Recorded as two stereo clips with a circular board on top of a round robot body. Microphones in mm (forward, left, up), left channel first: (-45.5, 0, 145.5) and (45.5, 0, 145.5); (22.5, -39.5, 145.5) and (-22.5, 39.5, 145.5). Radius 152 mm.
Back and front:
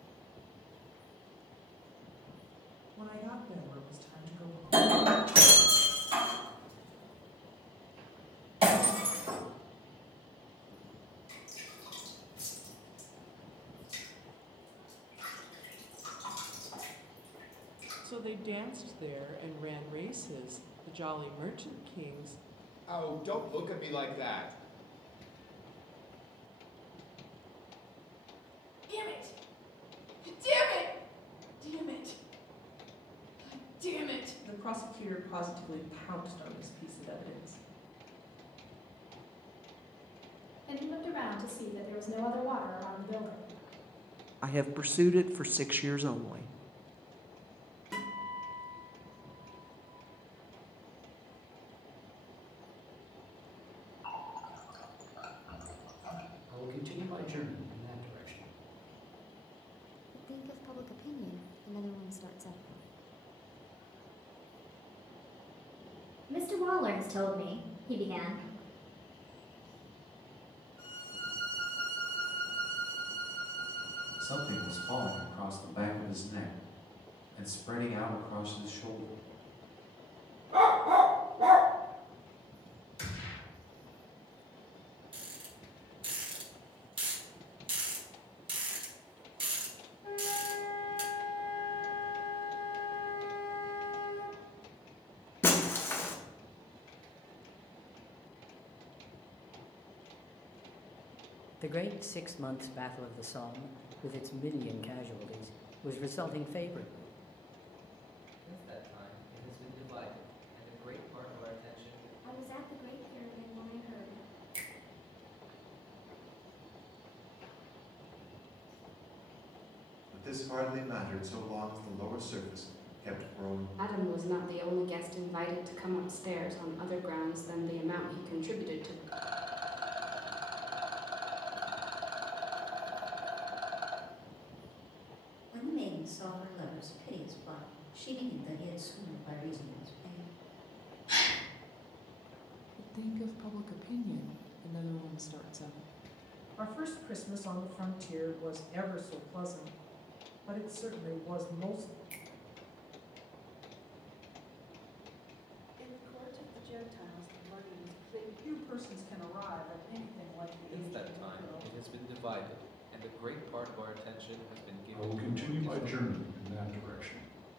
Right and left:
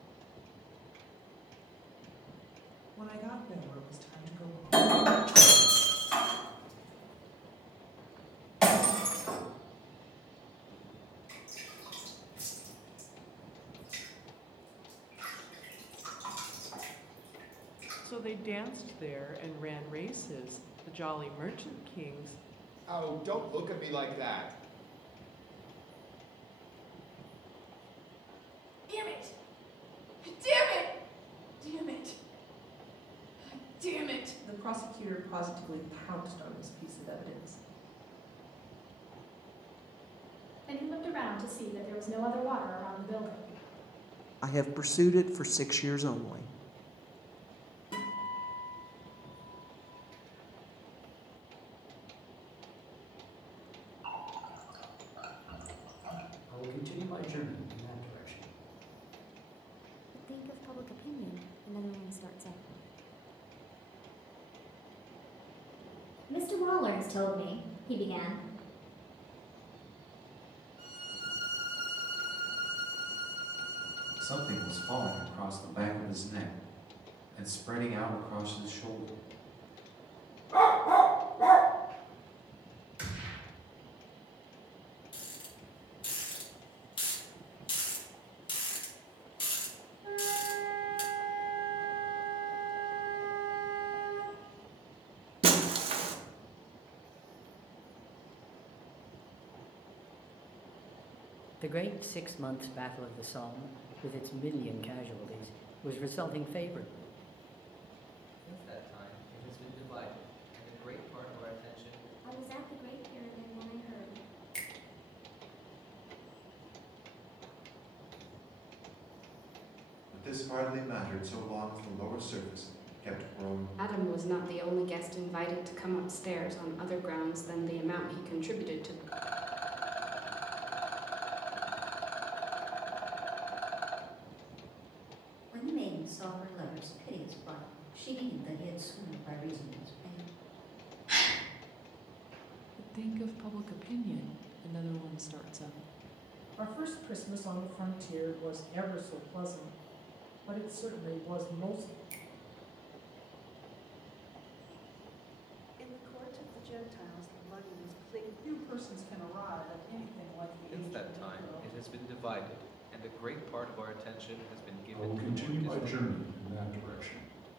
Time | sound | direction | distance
3.0 | a woman speaking | 25° left | 1.2 m
4.6 | breaking glass | 25° left | 1.5 m
11.3 | dripping | 175° right | 3.5 m
18.0 | a woman speaking | 15° left | 0.6 m
22.9 | a man speaking | 155° left | 0.9 m
28.9 | a shout | 155° right | 1.9 m
34.4 | a woman speaking | 160° left | 1.7 m
40.7 | a woman speaking | 155° right | 3 m
44.4 | a woman speaking | 55° right | 0.5 m
47.9 | a guitar | 90° right | 0.9 m
54.0 | a running tap | 135° left | 0.9 m
56.5 | a man speaking | 20° right | 1.8 m
60.1 | a woman speaking | 125° right | 0.5 m
66.3 | a woman speaking | 50° right | 1.0 m
70.8 | a violin | 115° left | 2.5 m
74.2 | a man speaking | 165° left | 3.5 m
80.5 | a dog barking | 5° left | 0.7 m
83.0 | a gunshot | 165° right | 2 m
85.1 | a rattle | 30° right | 1.2 m
90.0 | a flute | 150° left | 1.8 m
95.4 | breaking glass | 115° left | 0.5 m
101.6 | a man speaking | 125° right | 0.7 m
108.5 | a man speaking | 25° left | 1.9 m
112.2 | a woman speaking | 130° right | 1.6 m
114.5 | a finger snap | 20° left | 1.2 m
120.1 | a man speaking | 50° left | 3 m
123.8 | a woman speaking | 30° left | 1.9 m
129.1 | a rattle | 5° left | 0.8 m
135.5 | a woman speaking | 170° right | 3 m
141.1 | a gasp | 160° right | 3 m
142.8 | a woman speaking | 160° right | 0.8 m
146.6 | a woman speaking | 95° left | 1.4 m
152.1 | a finger snap | 80° left | 0.6 m
155.8 | a woman speaking | 25° left | 1.4 m
158.4 | a woman speaking | 140° left | 3 m
160.7 | a man speaking | 20° left | 1.0 m
164.9 | a man speaking | 75° left | 2.0 m